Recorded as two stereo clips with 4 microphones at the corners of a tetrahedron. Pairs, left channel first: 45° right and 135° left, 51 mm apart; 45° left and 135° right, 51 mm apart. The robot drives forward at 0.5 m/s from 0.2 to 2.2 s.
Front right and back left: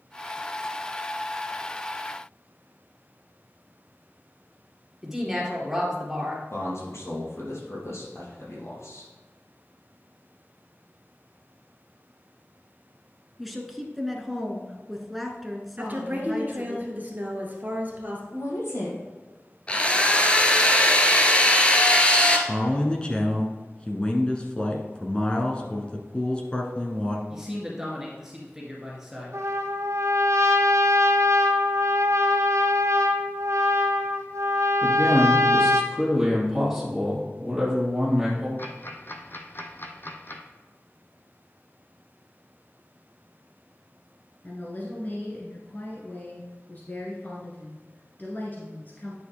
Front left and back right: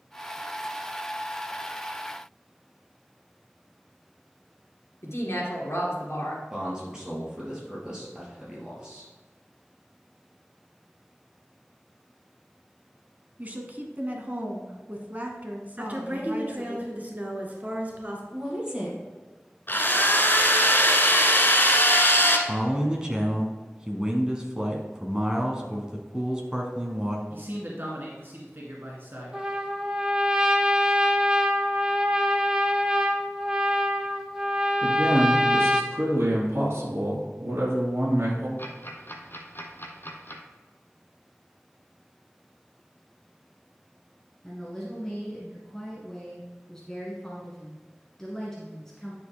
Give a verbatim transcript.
The D natural robs the bar. Bonds were sold for this purpose at heavy loss. You shall keep them at home with laughter and song. After breaking the trail through the snow as far as possible. What is it? Following the channel, he winged his flight for miles over the cool, sparkling water. He seemed to dominate the seated figure by his side. Again, this is clearly impossible, whatever one may hope. And the little maid, in her quiet way, was very fond of him, delighted in his company.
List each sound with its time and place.
5.0 s a woman speaking: 50° left, 2.5 m
6.5 s a man speaking: 65° right, 3.5 m
13.4 s a woman speaking: 140° right, 1.2 m
15.8 s a woman speaking: straight behind, 2 m
18.3 s a woman speaking: 65° right, 3.5 m
19.7 s a drill: 15° left, 1.1 m
22.5 s a man speaking: 85° right, 1.3 m
27.3 s a man speaking: 145° right, 2 m
29.3 s a trumpet: 150° left, 1.0 m
34.8 s a man speaking: 125° right, 2 m
38.6 s ticking: straight ahead, 1.0 m
44.4 s a woman speaking: 30° right, 1.8 m